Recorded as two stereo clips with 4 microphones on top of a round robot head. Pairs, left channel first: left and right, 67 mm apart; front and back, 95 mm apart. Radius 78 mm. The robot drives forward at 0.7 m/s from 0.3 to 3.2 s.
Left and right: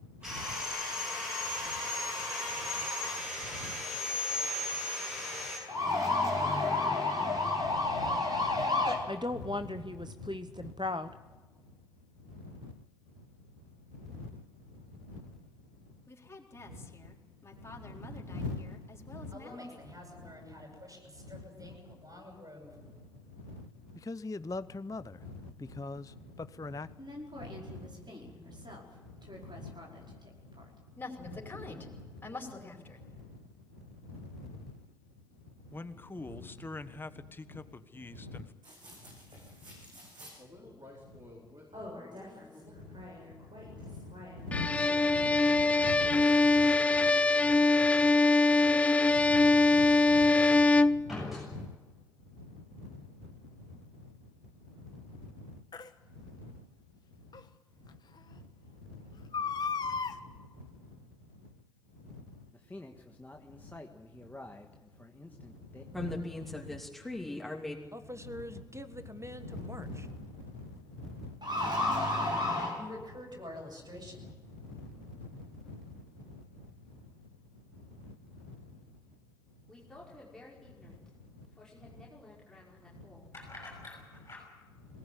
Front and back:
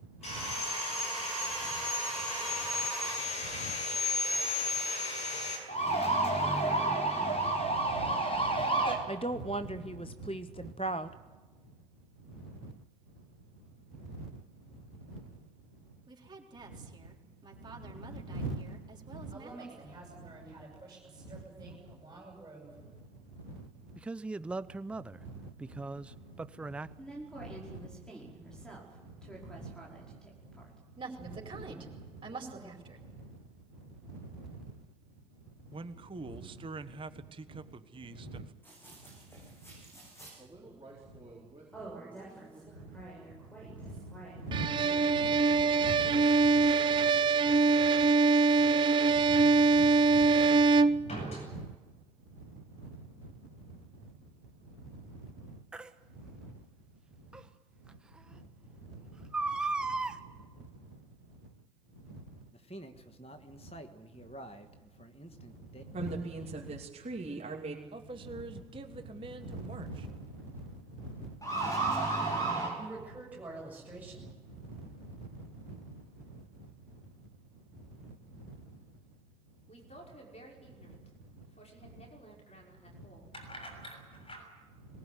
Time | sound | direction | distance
0.2 | sawing | 10° right | 8.5 m
5.7 | a siren | 35° right | 4 m
9.1 | a woman speaking | 45° right | 0.7 m
16.1 | a woman speaking | 140° left | 4 m
19.3 | a woman speaking | 115° right | 9.5 m
23.9 | a man speaking | 105° left | 0.6 m
27.0 | a woman speaking | 85° right | 5.5 m
31.0 | a woman speaking | 145° left | 4.5 m
35.7 | a man speaking | 145° left | 1.4 m
38.6 | running footsteps | 75° right | 8 m
40.4 | a man speaking | 115° right | 5 m
41.7 | a woman speaking | 80° right | 7 m
44.5 | a violin | 155° left | 0.5 m
51.1 | a door slam | 5° right | 9 m
55.7 | a baby crying | 100° left | 1.2 m
62.5 | a man speaking | 15° left | 1.5 m
65.9 | a woman speaking | 175° left | 3 m
67.9 | a man speaking | 135° right | 1.6 m
71.4 | a siren | 65° right | 6 m
72.8 | a man speaking | 105° right | 7 m
79.7 | a woman speaking | 5° left | 5.5 m
83.3 | keys jangling | 20° left | 7 m